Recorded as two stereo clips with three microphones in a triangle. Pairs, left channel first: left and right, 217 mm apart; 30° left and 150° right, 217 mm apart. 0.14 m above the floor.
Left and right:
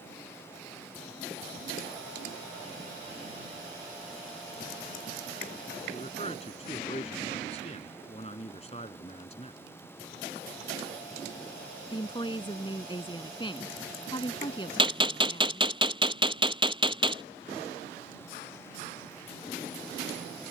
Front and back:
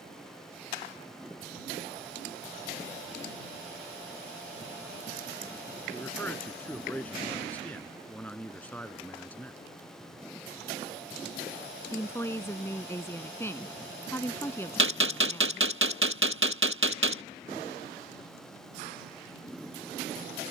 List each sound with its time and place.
5.9 s a man speaking: 105° left
11.9 s a woman speaking: 85° left
14.8 s a gunshot: 155° right